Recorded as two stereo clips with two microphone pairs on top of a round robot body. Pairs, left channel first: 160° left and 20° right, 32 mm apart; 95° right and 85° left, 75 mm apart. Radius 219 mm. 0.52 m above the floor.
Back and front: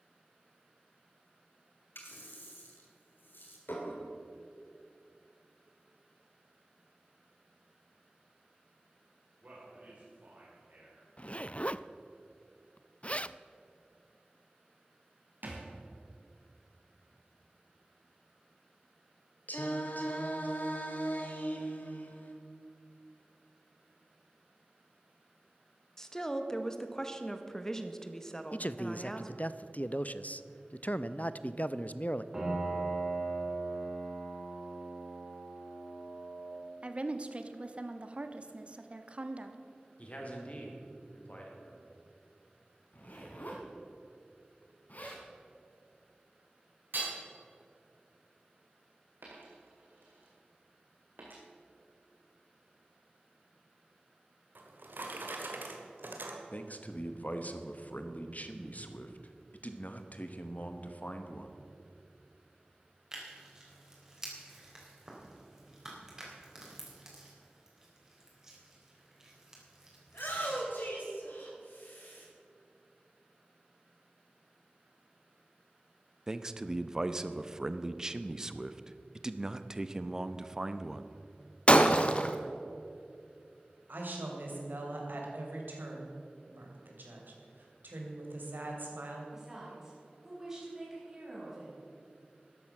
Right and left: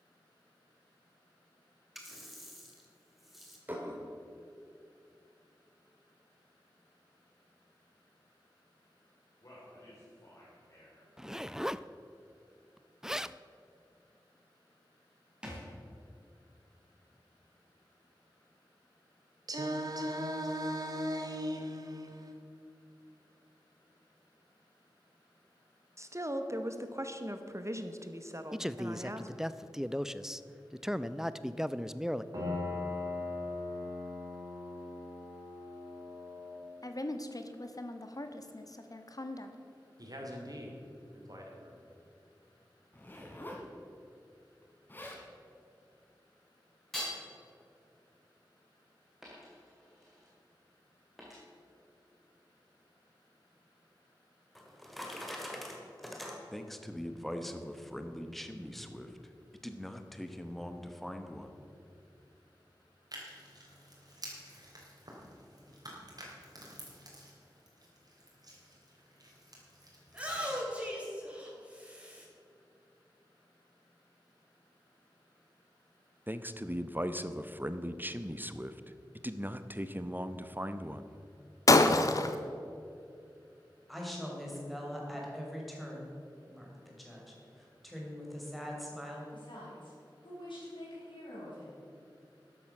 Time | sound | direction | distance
1.9 | a running tap | 175° left | 1.9 m
3.7 | dishes clattering | 150° left | 2 m
9.4 | a man speaking | 45° right | 3.5 m
11.2 | a zipper | 150° left | 0.6 m
15.4 | a thud | 10° left | 2.5 m
19.5 | singing | 125° left | 0.8 m
26.0 | a woman speaking | 90° left | 1.4 m
28.5 | a man speaking | 160° left | 0.7 m
32.3 | a piano | 55° left | 3 m
36.8 | a woman speaking | 60° right | 1.2 m
40.0 | a man speaking | 115° left | 3 m
42.9 | a zipper | 160° right | 1.5 m
46.9 | hammering | 5° right | 6 m
49.2 | a dropped coin | straight ahead | 2.5 m
54.5 | a drawer | 5° right | 1.7 m
56.5 | a man speaking | 175° left | 1.4 m
63.1 | tearing paper | 55° left | 3.5 m
70.1 | a shout | 160° left | 4 m
76.3 | a man speaking | 40° left | 0.9 m
81.7 | breaking glass | 140° right | 0.6 m
83.9 | a woman speaking | 5° right | 3 m
89.3 | a woman speaking | 90° right | 5.5 m